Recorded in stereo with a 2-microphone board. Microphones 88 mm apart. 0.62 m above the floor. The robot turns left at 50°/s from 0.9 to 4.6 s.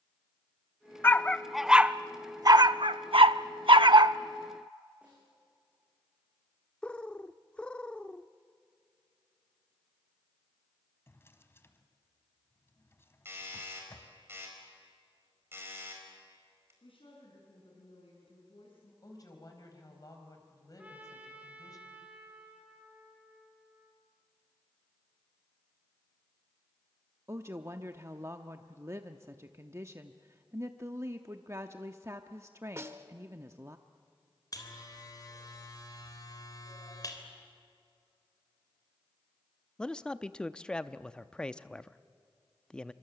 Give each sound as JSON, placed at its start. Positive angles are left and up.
{"t": 1.0, "sound": "a dog barking", "side_deg": 25, "distance_m": 0.5}
{"t": 5.0, "sound": "a snare drum", "side_deg": -15, "distance_m": 9.5}
{"t": 6.8, "sound": "a bird", "side_deg": 10, "distance_m": 0.6}
{"t": 11.1, "sound": "a drawer", "side_deg": 25, "distance_m": 1.5}
{"t": 13.2, "sound": "a doorbell", "side_deg": -25, "distance_m": 5.0}
{"t": 16.8, "sound": "a woman speaking", "side_deg": 75, "distance_m": 5.0}
{"t": 19.0, "sound": "a woman speaking", "side_deg": 45, "distance_m": 4.5}
{"t": 20.8, "sound": "a trumpet", "side_deg": -15, "distance_m": 4.5}
{"t": 27.3, "sound": "a woman speaking", "side_deg": -30, "distance_m": 0.8}
{"t": 32.8, "sound": "a snare drum", "side_deg": -30, "distance_m": 1.2}
{"t": 34.5, "sound": "a buzzer", "side_deg": 40, "distance_m": 3.0}
{"t": 39.8, "sound": "a man speaking", "side_deg": 10, "distance_m": 0.5}